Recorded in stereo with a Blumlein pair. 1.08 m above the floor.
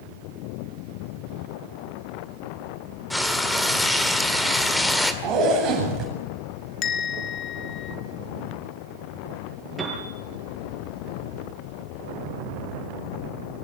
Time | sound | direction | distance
3.1 | frying | straight ahead | 1.9 m
5.2 | a zipper | 30° right | 8 m
6.8 | a bell | 30° left | 1.1 m
9.8 | a piano | 15° right | 6 m